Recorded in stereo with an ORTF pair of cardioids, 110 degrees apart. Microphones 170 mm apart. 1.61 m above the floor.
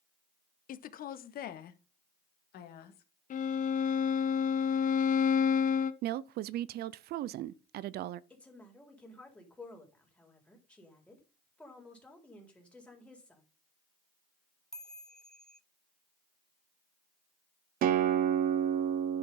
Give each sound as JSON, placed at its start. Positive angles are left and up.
{"t": 0.7, "sound": "a woman speaking", "azimuth_deg": 55, "distance_m": 1.2}
{"t": 3.3, "sound": "a violin", "azimuth_deg": 50, "distance_m": 1.1}
{"t": 6.0, "sound": "a woman speaking", "azimuth_deg": -70, "distance_m": 0.6}
{"t": 8.3, "sound": "a woman speaking", "azimuth_deg": 5, "distance_m": 4.0}
{"t": 14.7, "sound": "a chime", "azimuth_deg": 5, "distance_m": 0.9}
{"t": 17.8, "sound": "a guitar", "azimuth_deg": -60, "distance_m": 1.0}